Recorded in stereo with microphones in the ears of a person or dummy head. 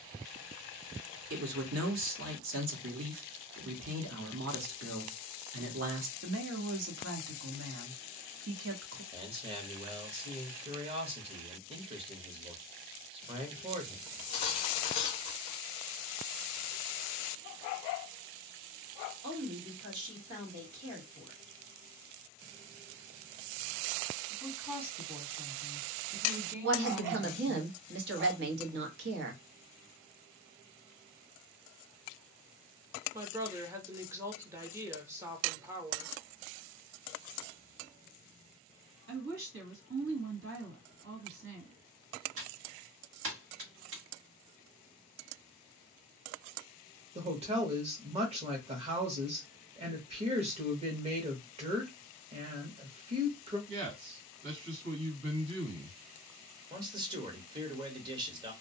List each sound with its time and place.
1.3 s a man speaking: 65° right (ahead or behind), 0.9 m
6.2 s a woman speaking: 75° right (ahead or behind), 0.9 m
9.1 s a man speaking: 30° right (ahead or behind), 0.7 m
14.1 s cutlery clinking: 25° left (ahead or behind), 0.6 m
19.2 s a woman speaking: 80° right, 1.4 m
24.3 s a woman speaking: 10° right (ahead or behind), 1.2 m
26.6 s a woman speaking: 60° right (ahead or behind), 0.9 m
33.1 s a woman speaking: 20° right (ahead or behind), 0.8 m
39.1 s a woman speaking: 80° right, 1.7 m
42.4 s typing on a keyboard: 70° right (ahead or behind), 0.9 m
47.1 s a woman speaking: 30° right (ahead or behind), 0.7 m
53.7 s a man speaking: 75° right (ahead or behind), 1.7 m
56.7 s a man speaking: 30° right (ahead or behind), 1.1 m